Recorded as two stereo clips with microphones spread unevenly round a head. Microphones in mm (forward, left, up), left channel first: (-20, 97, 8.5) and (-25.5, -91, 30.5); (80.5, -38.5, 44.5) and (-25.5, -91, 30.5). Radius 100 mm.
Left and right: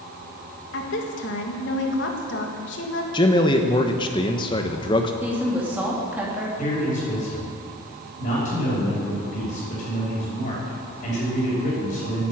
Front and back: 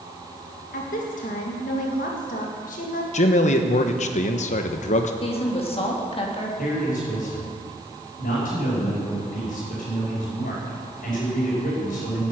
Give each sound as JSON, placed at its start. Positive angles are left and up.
{"t": 0.7, "sound": "a woman speaking", "azimuth_deg": 55, "distance_m": 2.0}
{"t": 3.1, "sound": "a man speaking", "azimuth_deg": 20, "distance_m": 1.0}
{"t": 5.2, "sound": "a woman speaking", "azimuth_deg": -10, "distance_m": 3.0}
{"t": 6.6, "sound": "a man speaking", "azimuth_deg": 35, "distance_m": 6.0}